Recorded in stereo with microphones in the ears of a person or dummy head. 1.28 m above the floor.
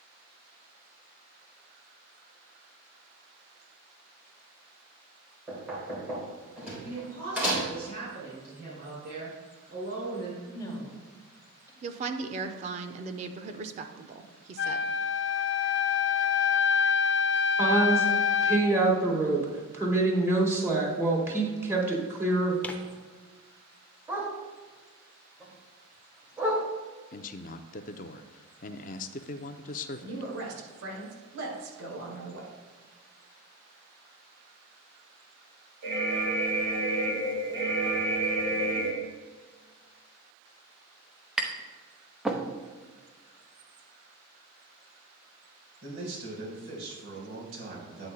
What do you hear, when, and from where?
5.5 s knocking: 5° right (ahead or behind), 3.5 m
6.8 s a woman speaking: 55° right (ahead or behind), 3 m
10.4 s a woman speaking: 25° left (ahead or behind), 2.5 m
11.8 s a woman speaking: 40° right (ahead or behind), 0.8 m
14.6 s a flute: 65° left (ahead or behind), 0.7 m
17.6 s a woman speaking: 15° right (ahead or behind), 2.5 m
22.6 s tearing paper: 5° left (ahead or behind), 0.7 m
24.1 s a dog barking: 10° right (ahead or behind), 2 m
27.1 s a man speaking: 35° left (ahead or behind), 0.5 m
30.0 s a woman speaking: 80° right, 3.5 m
35.8 s an alarm: 60° right (ahead or behind), 2 m
41.4 s tapping: centre (ahead or behind), 0.9 m
45.8 s a man speaking: 60° right (ahead or behind), 4.5 m